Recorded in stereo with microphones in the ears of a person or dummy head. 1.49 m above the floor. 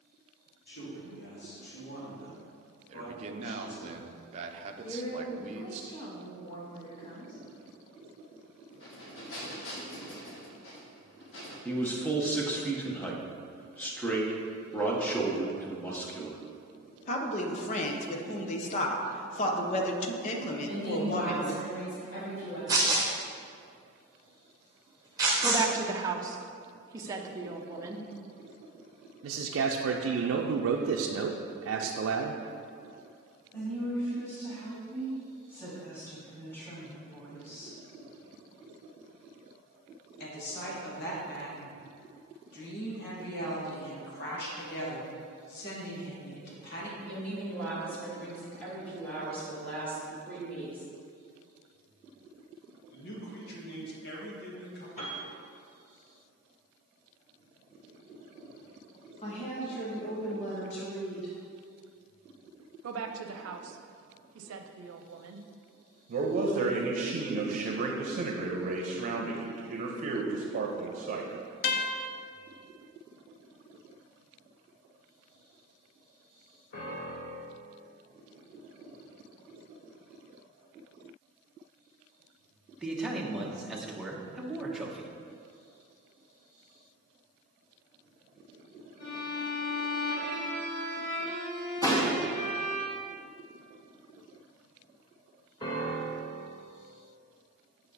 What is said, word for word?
There begin now, Flynn. Bad habits like weeds. He was full six feet in height, straight, broad-shouldered, and muscular. Probably the friends with whom they stopped thought the weather too inclement for a woman. Go back to the house, he said to the old woman. Missus Gaspard, do you know who wrote this note? Asked the lad. And you refuse to help me? Said Esther in a trembling voice. At the sight of that man, dream and reality had crashed together, sending him into panic. The meeting was for every two hours for the last three weeks. The new creature needs everything we can. My hand is an open letter to read. Go back to the house, he said to the old woman. Nor was there any sheen of shimmering disintegrator rays surrounding him to interfere with his sparkling sight. The Italian was, as it were, a war trophy.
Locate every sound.
0.7 s a man speaking: 55° left (ahead or behind), 2.5 m; by 3.9 s 80° left, 3.5 m
2.9 s a man speaking: 35° right (ahead or behind), 0.7 m
4.8 s a woman speaking: 25° left (ahead or behind), 1.5 m
8.7 s breathing: 65° left (ahead or behind), 1.7 m
11.7 s a man speaking: 15° left (ahead or behind), 1.1 m
17.1 s a woman speaking: 45° left (ahead or behind), 0.9 m
20.6 s a woman speaking: 70° left (ahead or behind), 2 m
22.7 s tearing paper: 25° right (ahead or behind), 1.0 m
25.4 s a woman speaking: 20° right (ahead or behind), 0.7 m
29.2 s a man speaking: 75° right (ahead or behind), 0.5 m
33.5 s a woman speaking: 10° left (ahead or behind), 1.9 m
40.2 s a woman speaking: 65° left (ahead or behind), 2.0 m
47.0 s a woman speaking: 10° left (ahead or behind), 2.5 m
52.9 s a man speaking: 70° left (ahead or behind), 1.8 m
55.0 s a piano: 35° left (ahead or behind), 1.3 m
59.2 s a woman speaking: 40° left (ahead or behind), 0.9 m
62.8 s a woman speaking: 85° right, 0.7 m
66.1 s a man speaking: 45° right (ahead or behind), 0.8 m
71.6 s a guitar: 65° left (ahead or behind), 0.7 m
76.7 s a piano: 55° left (ahead or behind), 1.3 m
82.8 s a man speaking: centre (ahead or behind), 1.0 m
89.0 s a violin: 80° left, 2 m
91.8 s a door slam: 15° left (ahead or behind), 0.7 m
95.6 s a piano: 25° left (ahead or behind), 0.9 m